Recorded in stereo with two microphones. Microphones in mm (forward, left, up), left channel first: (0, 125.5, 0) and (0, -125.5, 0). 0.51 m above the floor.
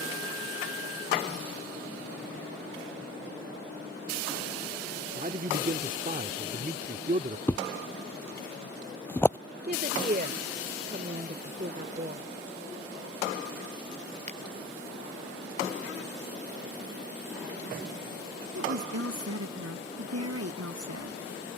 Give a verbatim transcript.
Why did you begin to spy for Dmitri Fyodorovich? He's here, commanded the silver boy. It was ill-said of her, very ill-said.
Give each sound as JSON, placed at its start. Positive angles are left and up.
{"t": 5.2, "sound": "a man speaking", "side_deg": -35}
{"t": 7.5, "sound": "a thud", "side_deg": 10}
{"t": 9.6, "sound": "a woman speaking", "side_deg": -40}
{"t": 14.3, "sound": "a finger snap", "side_deg": -30}
{"t": 18.6, "sound": "a woman speaking", "side_deg": -75}